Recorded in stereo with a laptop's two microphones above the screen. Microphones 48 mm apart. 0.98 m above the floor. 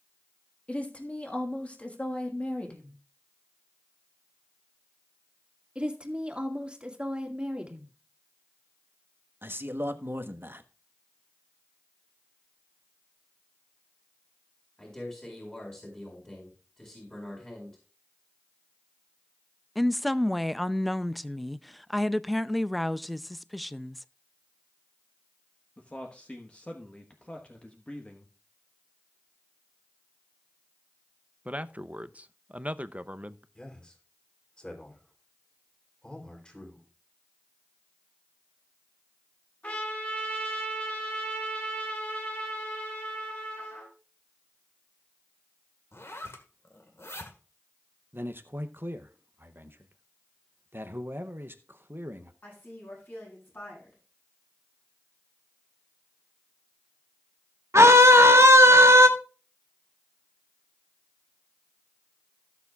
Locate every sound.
0.7 s a woman speaking: 30° left (ahead or behind), 1.6 m
5.8 s a woman speaking: 20° right (ahead or behind), 2 m
9.4 s a man speaking: 50° right (ahead or behind), 1.1 m
14.8 s a man speaking: 25° left (ahead or behind), 4.5 m
19.8 s a woman speaking: centre (ahead or behind), 0.5 m
25.8 s a man speaking: 25° left (ahead or behind), 1.2 m
31.4 s a man speaking: 30° right (ahead or behind), 0.6 m
33.5 s a man speaking: 20° left (ahead or behind), 3.5 m
39.6 s a trumpet: 35° left (ahead or behind), 7.5 m
45.9 s a zipper: 60° left (ahead or behind), 1.7 m
48.1 s a man speaking: 50° right (ahead or behind), 0.7 m
52.4 s a woman speaking: 50° left (ahead or behind), 8.5 m
57.7 s a scream: 75° right (ahead or behind), 1.5 m